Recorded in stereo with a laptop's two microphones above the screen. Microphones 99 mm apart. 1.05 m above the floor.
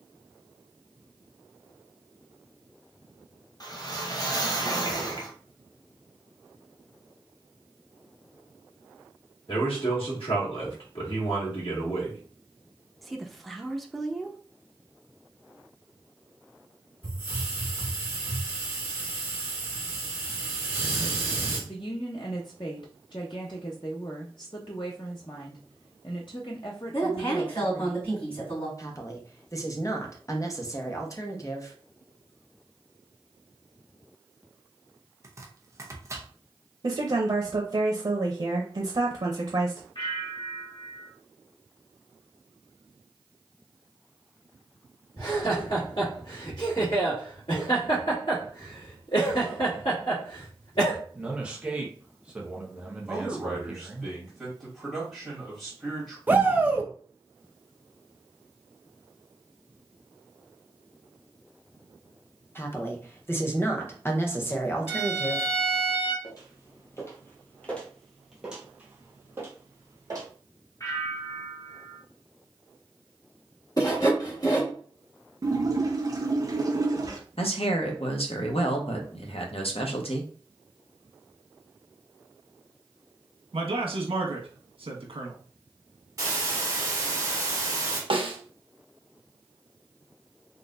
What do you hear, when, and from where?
3.6 s a whoosh: 45° left (ahead or behind), 0.6 m
9.5 s a man speaking: 70° left (ahead or behind), 1.8 m
13.0 s a woman speaking: centre (ahead or behind), 0.6 m
17.0 s a hiss: 20° right (ahead or behind), 1.7 m
21.7 s a woman speaking: 50° left (ahead or behind), 0.6 m
26.9 s a woman speaking: 70° left (ahead or behind), 2.5 m
28.8 s a woman speaking: 35° left (ahead or behind), 0.7 m
35.2 s chopping: 30° right (ahead or behind), 0.5 m
36.8 s a woman speaking: 50° right (ahead or behind), 0.7 m
40.0 s a bell: 75° left (ahead or behind), 2.5 m
45.2 s laughter: 75° left (ahead or behind), 1.8 m
51.1 s a man speaking: 10° right (ahead or behind), 0.8 m
53.1 s a man speaking: centre (ahead or behind), 1.6 m
56.3 s a shout: 15° right (ahead or behind), 0.6 m
62.5 s a woman speaking: 25° left (ahead or behind), 0.6 m
64.9 s a violin: 15° right (ahead or behind), 2.0 m
66.2 s footsteps: 45° left (ahead or behind), 1.5 m; by 70.3 s 35° right (ahead or behind), 1.8 m
70.8 s a bell: 35° left (ahead or behind), 1.2 m
73.8 s sawing: 40° left (ahead or behind), 1.1 m
75.4 s a splash: 40° right (ahead or behind), 0.6 m
77.4 s a man speaking: 75° left (ahead or behind), 0.8 m
83.5 s a man speaking: 70° right (ahead or behind), 1.2 m
86.2 s a hiss: 35° right (ahead or behind), 1.4 m
88.1 s a snare drum: 65° right (ahead or behind), 0.7 m